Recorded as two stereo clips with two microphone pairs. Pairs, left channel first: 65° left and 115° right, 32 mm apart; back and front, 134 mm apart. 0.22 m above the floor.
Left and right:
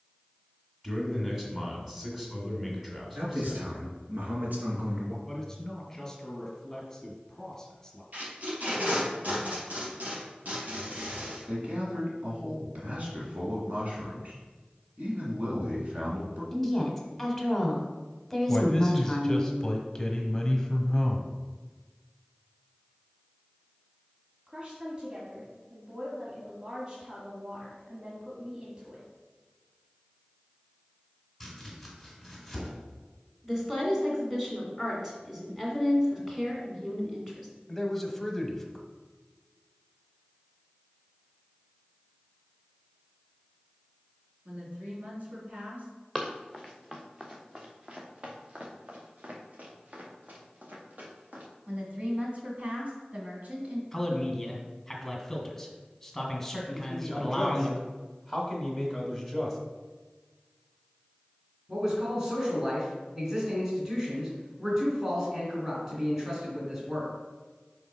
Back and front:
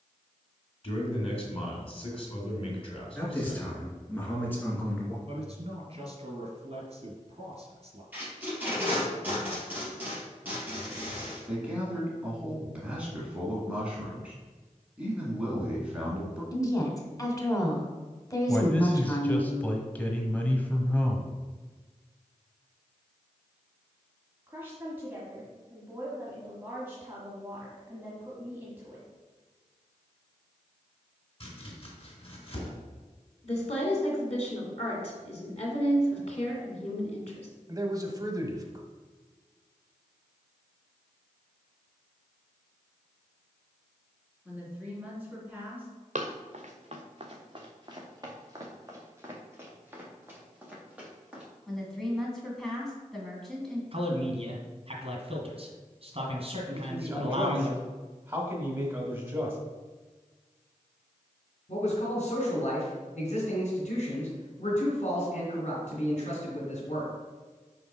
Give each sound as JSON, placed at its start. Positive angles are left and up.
{"t": 0.8, "sound": "a man speaking", "azimuth_deg": 165, "distance_m": 2.0}
{"t": 3.1, "sound": "a man speaking", "azimuth_deg": -105, "distance_m": 2.5}
{"t": 5.2, "sound": "a man speaking", "azimuth_deg": -5, "distance_m": 1.8}
{"t": 8.1, "sound": "tape being pulled", "azimuth_deg": -75, "distance_m": 3.0}
{"t": 11.5, "sound": "a man speaking", "azimuth_deg": -80, "distance_m": 1.9}
{"t": 16.5, "sound": "a woman speaking", "azimuth_deg": 145, "distance_m": 1.3}
{"t": 18.5, "sound": "a man speaking", "azimuth_deg": 115, "distance_m": 1.1}
{"t": 24.5, "sound": "a woman speaking", "azimuth_deg": -65, "distance_m": 1.4}
{"t": 31.4, "sound": "chopping", "azimuth_deg": 155, "distance_m": 2.0}
{"t": 33.4, "sound": "a woman speaking", "azimuth_deg": 170, "distance_m": 2.0}
{"t": 37.7, "sound": "a man speaking", "azimuth_deg": -5, "distance_m": 1.0}
{"t": 44.5, "sound": "a woman speaking", "azimuth_deg": -75, "distance_m": 3.0}
{"t": 46.1, "sound": "running footsteps", "azimuth_deg": -25, "distance_m": 1.3}
{"t": 51.7, "sound": "a woman speaking", "azimuth_deg": -95, "distance_m": 2.0}
{"t": 53.9, "sound": "a man speaking", "azimuth_deg": -20, "distance_m": 2.0}
{"t": 56.7, "sound": "a man speaking", "azimuth_deg": -30, "distance_m": 1.3}
{"t": 61.7, "sound": "a man speaking", "azimuth_deg": 175, "distance_m": 2.5}